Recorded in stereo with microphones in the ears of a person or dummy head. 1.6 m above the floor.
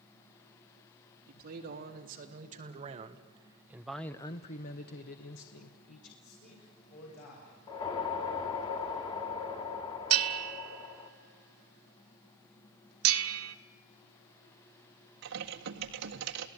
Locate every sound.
1.3 s a man speaking: 50° right (ahead or behind), 3.5 m; by 6.1 s 85° left, 2.5 m
6.2 s a man speaking: 60° left (ahead or behind), 8.5 m
7.7 s a whoosh: 25° left (ahead or behind), 1.6 m
10.1 s a bell: 85° right, 1.4 m
15.2 s typing on a keyboard: 70° right (ahead or behind), 1.6 m